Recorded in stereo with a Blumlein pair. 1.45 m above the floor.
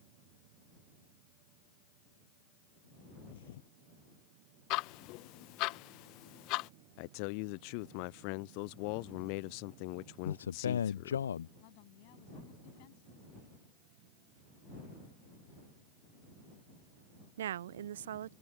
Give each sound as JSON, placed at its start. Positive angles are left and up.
{"t": 3.2, "sound": "a thud", "azimuth_deg": 60}
{"t": 4.7, "sound": "ticking", "azimuth_deg": 40}
{"t": 7.0, "sound": "a man speaking", "azimuth_deg": 45}
{"t": 10.2, "sound": "a man speaking", "azimuth_deg": 70}
{"t": 11.6, "sound": "a woman speaking", "azimuth_deg": 45}
{"t": 17.4, "sound": "a woman speaking", "azimuth_deg": -60}